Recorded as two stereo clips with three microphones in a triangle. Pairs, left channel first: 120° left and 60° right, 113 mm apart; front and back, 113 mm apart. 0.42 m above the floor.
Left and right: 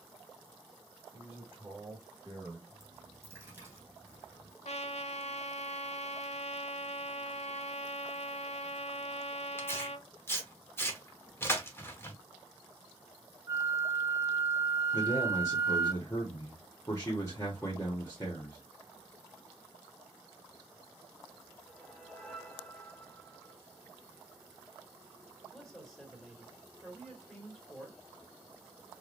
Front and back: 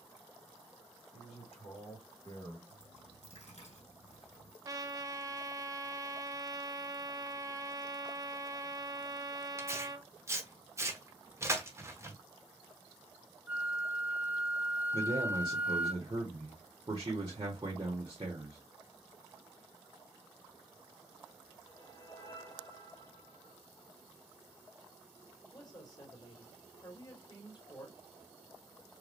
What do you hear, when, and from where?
1.1 s a man speaking: 10° left, 2 m; by 2.6 s 15° left, 1.2 m
2.7 s a dropped coin: 10° left, 3 m
4.7 s a trumpet: 120° left, 0.5 m
9.6 s tearing paper: 160° left, 0.9 m
13.5 s a flute: 110° right, 0.5 m
14.9 s a man speaking: 170° left, 1.1 m
21.7 s a whoosh: 35° left, 1.8 m
25.5 s a man speaking: 35° left, 1.5 m